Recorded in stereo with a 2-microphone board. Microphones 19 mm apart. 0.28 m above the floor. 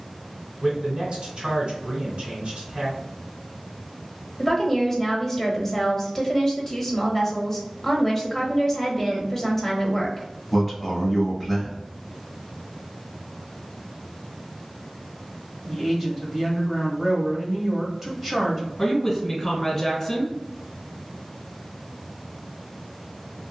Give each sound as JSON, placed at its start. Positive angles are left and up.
{"t": 0.6, "sound": "a man speaking", "side_deg": -60, "distance_m": 2.0}
{"t": 4.4, "sound": "a woman speaking", "side_deg": 20, "distance_m": 1.0}
{"t": 10.5, "sound": "a man speaking", "side_deg": 0, "distance_m": 1.4}
{"t": 15.7, "sound": "a woman speaking", "side_deg": -15, "distance_m": 1.3}
{"t": 18.8, "sound": "a woman speaking", "side_deg": 15, "distance_m": 1.6}